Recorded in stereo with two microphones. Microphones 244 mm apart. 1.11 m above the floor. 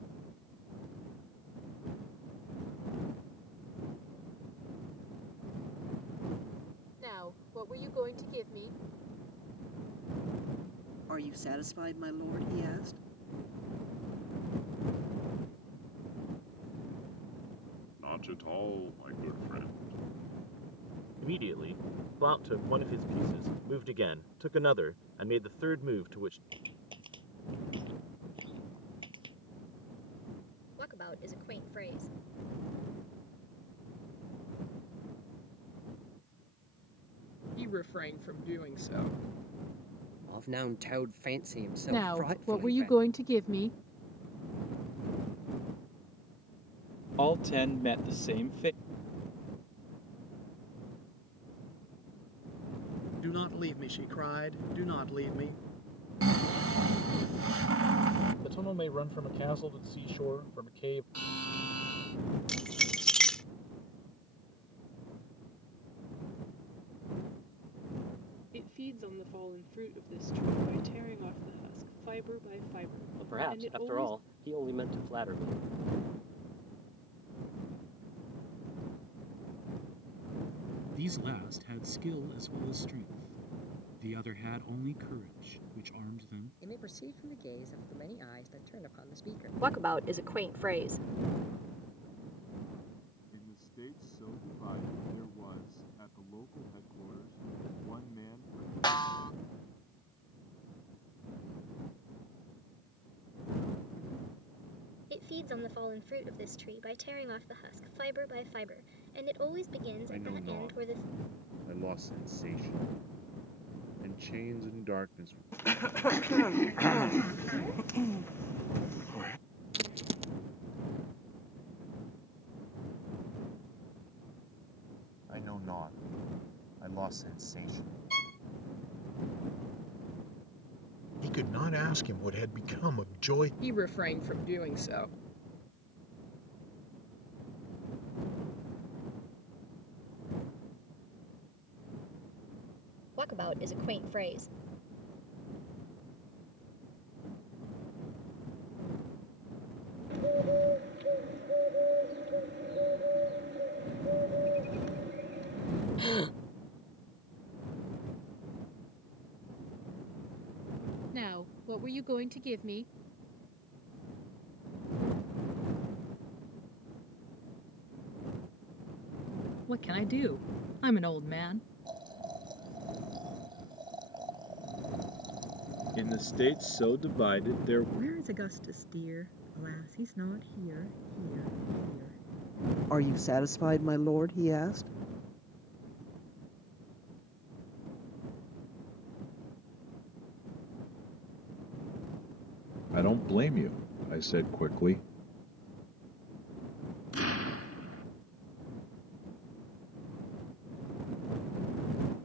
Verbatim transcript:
Now, what were you going to give me? Are you satisfied, my lord? He asked. Not at all, my good friend. Immediately, Blount took one of his pieces, moved again, took another, and made the third move, to which... Walkabout is a quaint phrase. He refrained from doing so. I've known Toad fancy himself now, frightfully. What were you going to give me? All ten met the same fate. Do not leave me, she cried. Do not leave me. The tunnel may run from a castle to the seashore, from a cave. It feeds on the fallen fruit of this tree by tearing off the husk, fiber by fiber. Well, perhaps, after always... all, he only meant to flatter me. These last had skill as well as strength. The other had only courage, which armed them. It may proceed from the gaze of the many eyes that turn upon the speaker. Walkabout is a quaint phrase. In the states so divided, there was, at the local headquarters, one man for... It feeds on the fallen fruit of this tree by tearing off the husk, fiber by fiber, and it always begins at that end where the... I lost sensation, and chains and darkness... I know not. I lost sensation. He could not ask him what had become of Joy. He refrained from doing so. Walkabout is a quaint phrase. Now, what were you going to give me? What can I do? I'm an old man. In the states so divided, there... Where is Augustus, dear? Alas, he's not here, here, here. Are you satisfied, my lord? He asked. I don't blame you, I said quickly.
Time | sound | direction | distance
7.0 | a woman speaking | 15° right (ahead or behind) | ?
11.1 | a woman speaking | 65° right (ahead or behind) | ?
18.0 | a man speaking | 85° left | ?
21.2 | a man speaking | 80° right | ?
26.5 | a pop | 20° right (ahead or behind) | ?
30.8 | a woman speaking | 45° left (ahead or behind) | ?
37.6 | a woman speaking | 50° left (ahead or behind) | ?
40.3 | a man speaking | 40° right (ahead or behind) | ?
41.9 | a woman speaking | 15° left (ahead or behind) | ?
47.2 | a man speaking | 30° left (ahead or behind) | ?
53.2 | a man speaking | 60° left (ahead or behind) | ?
56.2 | snoring | 65° right (ahead or behind) | ?
58.4 | a man speaking | 20° left (ahead or behind) | ?
61.1 | a buzzer | 85° right | ?
62.5 | keys jangling | 5° left (ahead or behind) | ?
68.5 | a woman speaking | 35° right (ahead or behind) | ?
73.2 | a man speaking | 20° right (ahead or behind) | ?
81.0 | a man speaking | 45° right (ahead or behind) | ?
86.6 | a man speaking | 15° left (ahead or behind) | ?
89.6 | a woman speaking | 10° right (ahead or behind) | ?
93.3 | a man speaking | 15° left (ahead or behind) | ?
98.8 | a snare drum | 15° left (ahead or behind) | ?
105.1 | a woman speaking | 50° right (ahead or behind) | ?
110.1 | a man speaking | 40° right (ahead or behind) | ?
115.5 | throat clearing | 10° left (ahead or behind) | ?
119.7 | a crack | 25° right (ahead or behind) | ?
125.3 | a man speaking | 15° right (ahead or behind) | ?
128.1 | a violin | 40° right (ahead or behind) | ?
131.2 | a man speaking | 80° left | ?
133.6 | a woman speaking | 45° left (ahead or behind) | ?
143.2 | a woman speaking | 30° right (ahead or behind) | ?
150.1 | a bird | 45° right (ahead or behind) | ?
156.0 | a gasp | 20° left (ahead or behind) | ?
161.1 | a woman speaking | 35° right (ahead or behind) | ?
169.7 | a woman speaking | 50° left (ahead or behind) | ?
171.8 | boiling | 20° right (ahead or behind) | ?
176.0 | a man speaking | 55° left (ahead or behind) | ?
178.0 | a woman speaking | 45° right (ahead or behind) | ?
182.9 | a woman speaking | 10° left (ahead or behind) | ?
192.9 | a man speaking | 40° left (ahead or behind) | ?
197.1 | an explosion | 70° left (ahead or behind) | ?